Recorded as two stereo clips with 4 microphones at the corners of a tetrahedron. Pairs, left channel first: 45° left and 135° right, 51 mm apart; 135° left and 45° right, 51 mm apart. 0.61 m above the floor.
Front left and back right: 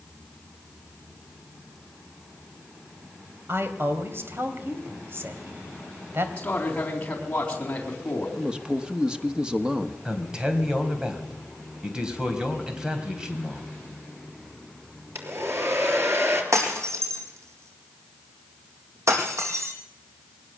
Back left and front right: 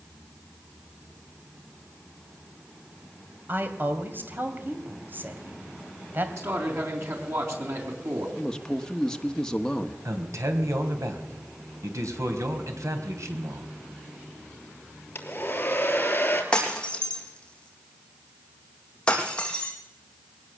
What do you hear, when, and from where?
3.5 s a woman speaking: 95° right, 3 m
6.4 s a man speaking: 20° right, 4 m
8.4 s a man speaking: 170° right, 1.2 m
10.1 s a man speaking: 60° right, 3.5 m
15.2 s a hair dryer: 175° right, 3 m
16.5 s breaking glass: 155° right, 4 m